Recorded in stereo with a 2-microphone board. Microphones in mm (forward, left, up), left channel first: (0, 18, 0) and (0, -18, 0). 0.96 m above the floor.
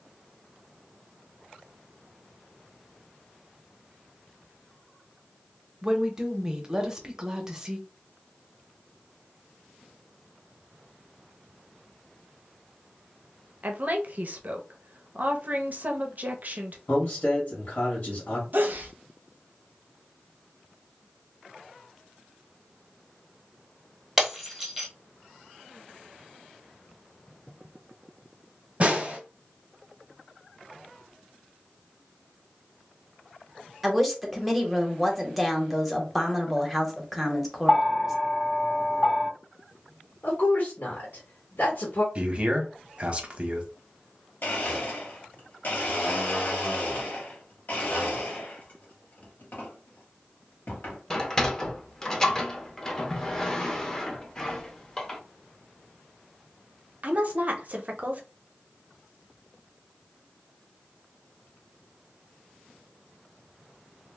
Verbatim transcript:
When we do meet, let us be glad to see. At length he spoke, offering some objection to homesteads and cottages on. I wish the committee room wasn't down those abominable House of Commons corridors. Of course not. That's a part. Do you hear? Asked the youth. I must not, said Freckles.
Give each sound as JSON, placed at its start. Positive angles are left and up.
{"t": 5.8, "sound": "a woman speaking", "side_deg": -15, "distance_m": 0.7}
{"t": 13.6, "sound": "a woman speaking", "side_deg": -50, "distance_m": 0.5}
{"t": 16.9, "sound": "a man speaking", "side_deg": 40, "distance_m": 1.1}
{"t": 18.5, "sound": "a sneeze", "side_deg": -60, "distance_m": 0.6}
{"t": 24.2, "sound": "breaking glass", "side_deg": -5, "distance_m": 1.2}
{"t": 28.8, "sound": "a snare drum", "side_deg": -35, "distance_m": 1.0}
{"t": 33.8, "sound": "a woman speaking", "side_deg": 0, "distance_m": 0.8}
{"t": 37.7, "sound": "a bell", "side_deg": 25, "distance_m": 1.0}
{"t": 40.2, "sound": "a woman speaking", "side_deg": 50, "distance_m": 1.0}
{"t": 42.1, "sound": "a man speaking", "side_deg": -35, "distance_m": 0.8}
{"t": 44.4, "sound": "a blender", "side_deg": 50, "distance_m": 1.3}
{"t": 51.1, "sound": "a sliding door", "side_deg": 20, "distance_m": 0.6}
{"t": 57.0, "sound": "a woman speaking", "side_deg": -45, "distance_m": 0.6}